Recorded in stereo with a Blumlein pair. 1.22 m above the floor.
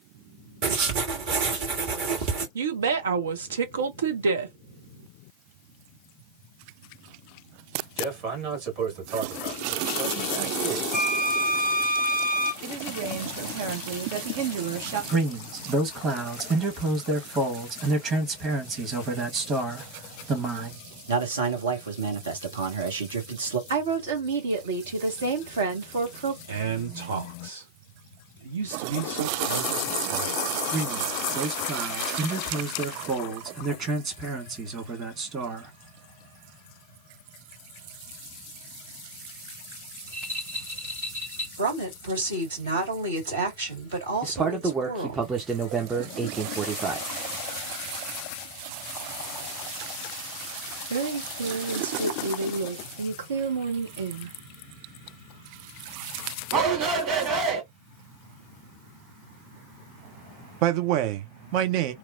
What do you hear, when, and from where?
0.6 s writing: 50° right, 1.6 m
2.5 s a woman speaking: 70° right, 0.7 m
8.0 s a man speaking: 40° right, 1.7 m
10.9 s a violin: 15° right, 1.1 m
12.6 s a woman speaking: 55° right, 0.7 m
15.1 s a man speaking: 30° right, 1.5 m
21.1 s a man speaking: 65° right, 1.1 m
23.7 s a woman speaking: 60° right, 1.1 m
26.5 s a man speaking: 65° right, 0.6 m
30.7 s a man speaking: 25° right, 1.7 m
40.1 s a rattle: 65° right, 2 m
41.6 s a woman speaking: 70° right, 2 m
44.2 s a man speaking: 15° right, 0.6 m
50.9 s a woman speaking: 70° right, 0.9 m
56.5 s a shout: 30° right, 1.9 m
60.6 s a man speaking: 45° right, 0.5 m